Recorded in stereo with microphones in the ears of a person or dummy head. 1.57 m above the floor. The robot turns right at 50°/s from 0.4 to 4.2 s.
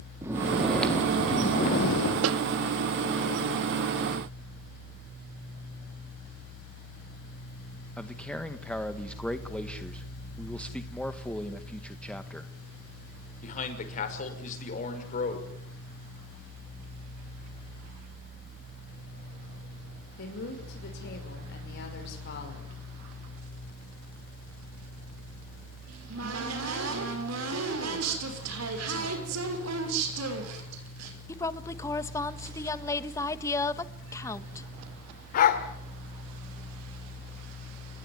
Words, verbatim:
Of the carrying power of these great glaciers, we will speak more fully in a future chapter. Behind the castle is the orange grove. They moved to the table, and the others followed. He probably corresponds to the young lady's idea of a count.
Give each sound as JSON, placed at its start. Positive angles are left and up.
{"t": 0.2, "sound": "snoring", "azimuth_deg": -15, "distance_m": 4.0}
{"t": 2.2, "sound": "a snare drum", "side_deg": -80, "distance_m": 0.9}
{"t": 8.0, "sound": "a man speaking", "side_deg": 5, "distance_m": 2.0}
{"t": 13.4, "sound": "a man speaking", "side_deg": 40, "distance_m": 6.0}
{"t": 20.2, "sound": "a woman speaking", "side_deg": 60, "distance_m": 6.0}
{"t": 25.9, "sound": "a cupboard door", "side_deg": -90, "distance_m": 6.0}
{"t": 31.3, "sound": "a woman speaking", "side_deg": 15, "distance_m": 1.4}
{"t": 35.3, "sound": "a dog barking", "side_deg": 50, "distance_m": 2.5}